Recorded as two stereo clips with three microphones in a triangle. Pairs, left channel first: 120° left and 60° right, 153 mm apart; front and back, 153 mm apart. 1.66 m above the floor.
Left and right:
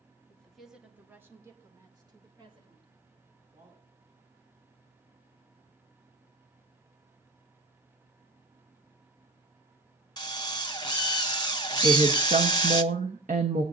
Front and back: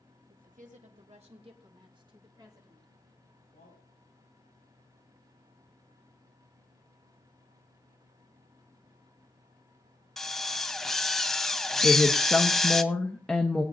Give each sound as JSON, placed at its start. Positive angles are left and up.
{"t": 0.3, "sound": "a woman speaking", "azimuth_deg": -160, "distance_m": 1.9}
{"t": 3.5, "sound": "a man speaking", "azimuth_deg": -5, "distance_m": 7.0}
{"t": 10.2, "sound": "a drill", "azimuth_deg": 90, "distance_m": 0.9}
{"t": 11.8, "sound": "a woman speaking", "azimuth_deg": -85, "distance_m": 1.2}